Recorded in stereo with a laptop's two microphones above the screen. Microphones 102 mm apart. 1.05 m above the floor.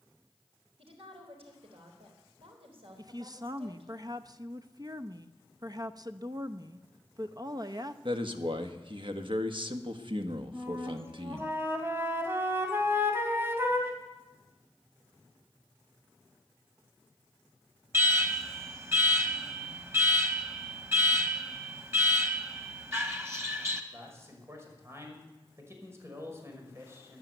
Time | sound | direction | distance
0.8 | a woman speaking | 70° right (ahead or behind) | 4 m
3.0 | a woman speaking | 40° right (ahead or behind) | 0.9 m
8.1 | a man speaking | 55° right (ahead or behind) | 1.4 m
10.5 | a flute | 25° right (ahead or behind) | 2.5 m
17.9 | an alarm | 25° right (ahead or behind) | 1.0 m
23.9 | a man speaking | 25° right (ahead or behind) | 5.5 m